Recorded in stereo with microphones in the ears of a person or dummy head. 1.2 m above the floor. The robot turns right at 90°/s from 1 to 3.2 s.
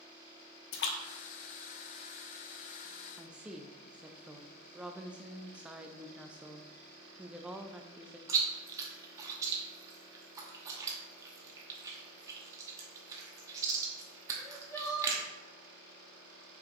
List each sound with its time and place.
0.7 s a splash: 60° left (ahead or behind), 0.9 m; by 2.6 s 45° right (ahead or behind), 0.9 m
3.2 s a woman speaking: 5° right (ahead or behind), 0.5 m
8.3 s chewing: 15° right (ahead or behind), 0.8 m
14.4 s crying: 15° left (ahead or behind), 1.1 m